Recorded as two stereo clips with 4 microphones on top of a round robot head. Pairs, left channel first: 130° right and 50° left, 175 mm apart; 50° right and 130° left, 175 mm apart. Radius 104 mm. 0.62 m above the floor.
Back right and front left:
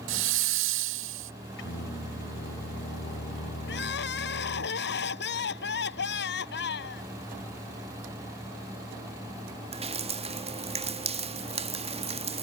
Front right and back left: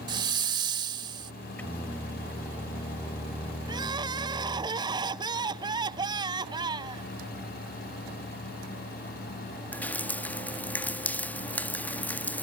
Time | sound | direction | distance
0.1 | a hiss | 65° left | ?
1.6 | singing | 130° right | ?
3.7 | crying | 160° right | ?
9.7 | dripping | 25° left | ?